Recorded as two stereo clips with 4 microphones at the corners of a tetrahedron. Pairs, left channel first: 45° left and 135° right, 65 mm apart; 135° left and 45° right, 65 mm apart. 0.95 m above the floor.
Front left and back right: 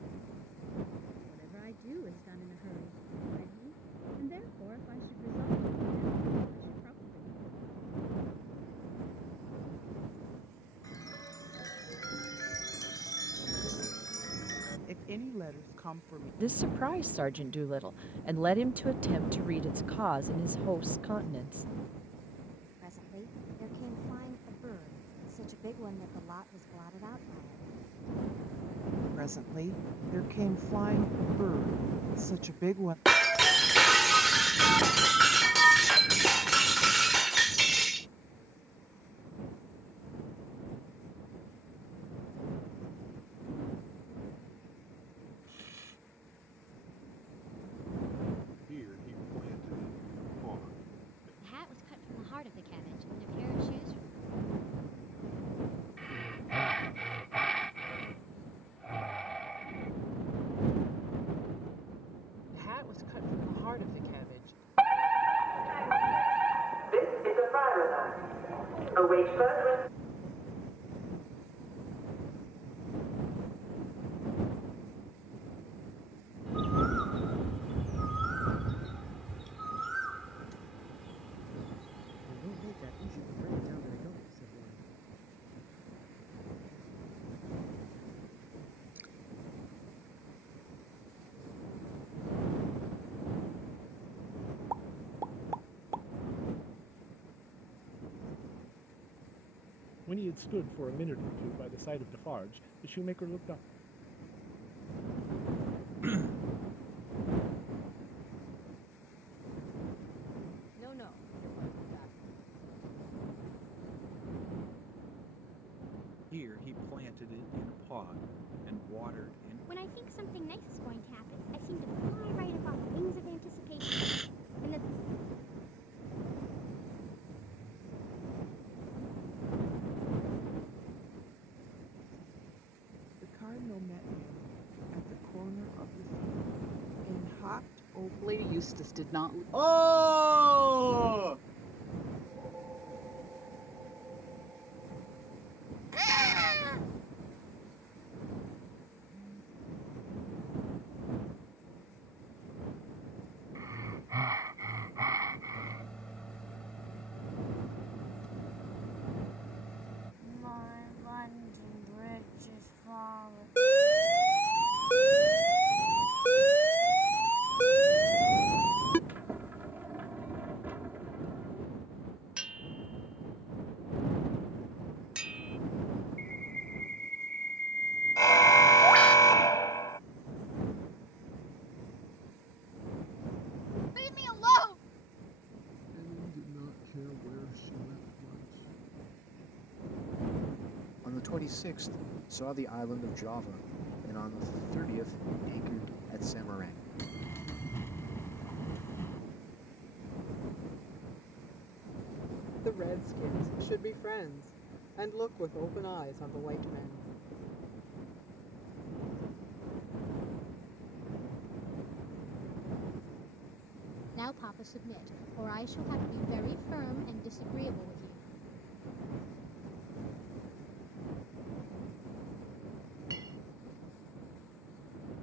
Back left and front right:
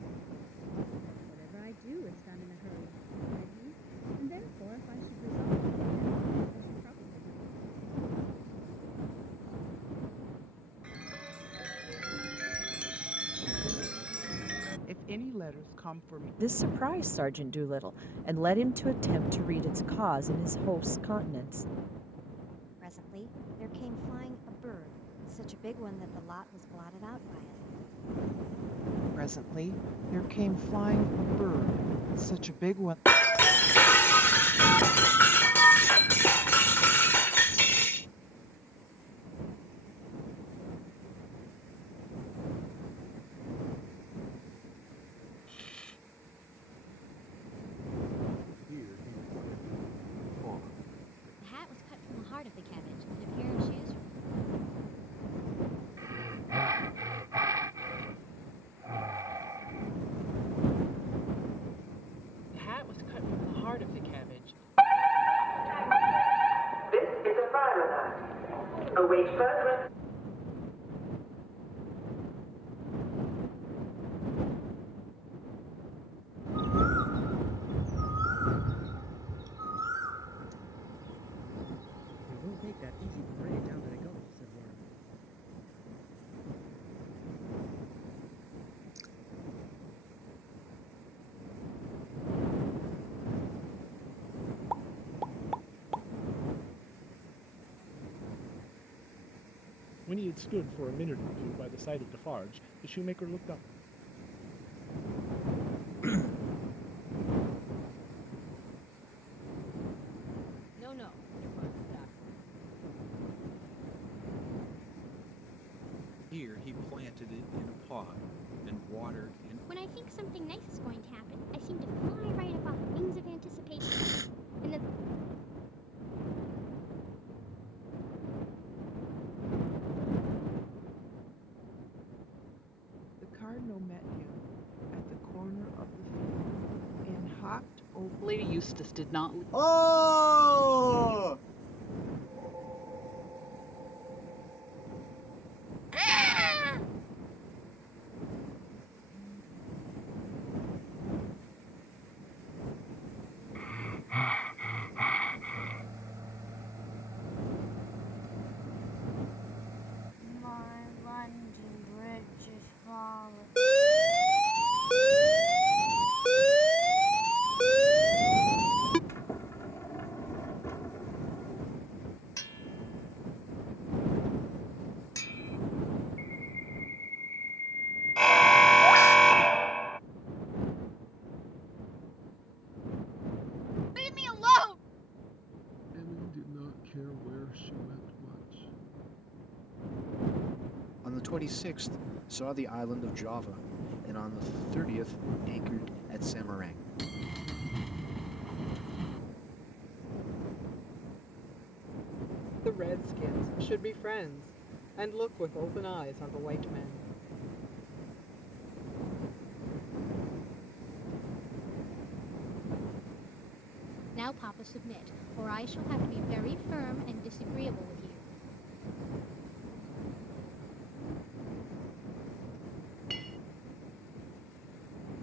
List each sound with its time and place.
1.3 s a woman speaking: 85° right
10.8 s a chime: 25° left
14.9 s a woman speaking: 100° right
16.4 s a woman speaking: 80° right
22.8 s a woman speaking: 130° right
29.2 s a woman speaking: 155° right
33.0 s breaking glass: 135° left
45.5 s a hiss: 155° right
48.7 s a man speaking: 45° right
51.4 s a woman speaking: straight behind
56.0 s breathing: 40° right
62.5 s a woman speaking: 160° right
64.8 s a fire alarm: 140° right
76.5 s a bird: 40° right
82.2 s a man speaking: 115° right
89.0 s dripping: 75° right
94.7 s a pop: 125° right
100.1 s a man speaking: 80° left
106.0 s throat clearing: 175° left
110.8 s a woman speaking: 75° left
116.3 s a man speaking: 140° right
119.7 s a woman speaking: 25° left
123.8 s a hiss: 50° right
127.3 s a splash: 75° right
133.2 s a woman speaking: 165° right
138.2 s a woman speaking: 155° right
139.5 s a shout: 170° left
142.2 s a whoosh: 75° right
145.9 s a scream: 115° right
149.1 s a phone buzzing: 135° left
153.6 s breathing: 155° right
155.5 s a microwave: 30° right
160.2 s singing: 175° right
163.6 s an alarm: 70° left
169.1 s a sliding door: 170° left
172.4 s a bell: 155° left
176.2 s a bird: 110° left
178.2 s a car horn: 55° left
184.0 s a shout: 35° left
185.9 s a woman speaking: 115° right
191.0 s a man speaking: 50° left
197.0 s a bell: 40° left
202.7 s a woman speaking: 65° left
214.2 s a woman speaking: 60° left
223.1 s a clink: 140° right